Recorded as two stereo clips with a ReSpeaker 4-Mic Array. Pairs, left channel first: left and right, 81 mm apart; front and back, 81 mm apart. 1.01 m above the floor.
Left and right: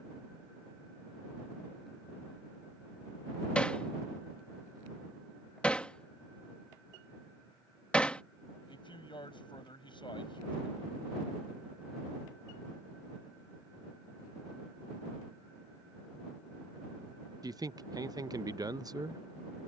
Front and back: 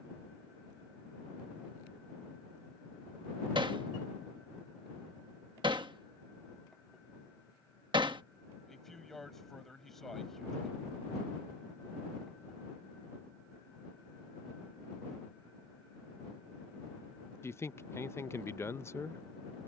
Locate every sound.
3.5 s hammering: 165° left
8.7 s a man speaking: 85° left
17.4 s a man speaking: 55° right